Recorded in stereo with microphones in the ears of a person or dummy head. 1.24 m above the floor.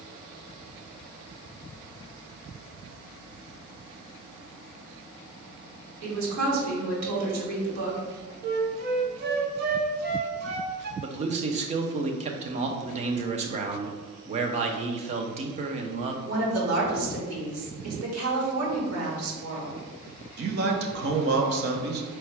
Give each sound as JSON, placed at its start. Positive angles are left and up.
{"t": 6.0, "sound": "a woman speaking", "side_deg": -80, "distance_m": 1.7}
{"t": 8.4, "sound": "a flute", "side_deg": -45, "distance_m": 0.8}
{"t": 11.0, "sound": "a man speaking", "side_deg": -30, "distance_m": 0.5}
{"t": 16.2, "sound": "a woman speaking", "side_deg": -75, "distance_m": 1.6}
{"t": 20.4, "sound": "a man speaking", "side_deg": -50, "distance_m": 0.7}